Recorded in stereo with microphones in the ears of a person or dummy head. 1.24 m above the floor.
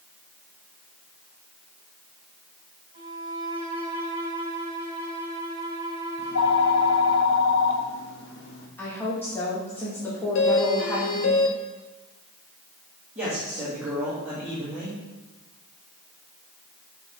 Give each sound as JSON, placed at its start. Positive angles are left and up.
{"t": 2.9, "sound": "a violin", "side_deg": -25, "distance_m": 3.5}
{"t": 6.2, "sound": "a phone ringing", "side_deg": 75, "distance_m": 1.4}
{"t": 8.8, "sound": "a woman speaking", "side_deg": 10, "distance_m": 2.0}
{"t": 10.3, "sound": "a doorbell", "side_deg": 60, "distance_m": 0.9}
{"t": 13.2, "sound": "a man speaking", "side_deg": -10, "distance_m": 3.0}